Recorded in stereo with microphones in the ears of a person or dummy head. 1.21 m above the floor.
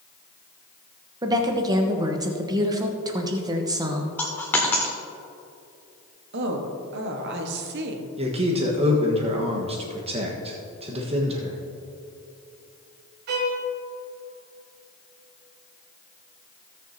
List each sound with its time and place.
1.2 s a woman speaking: 20° right (ahead or behind), 1.0 m
4.2 s a dropped coin: 10° left (ahead or behind), 1.2 m
6.3 s a woman speaking: 65° right (ahead or behind), 1.4 m
8.2 s a man speaking: 30° right (ahead or behind), 1.4 m
13.3 s a violin: 55° right (ahead or behind), 2 m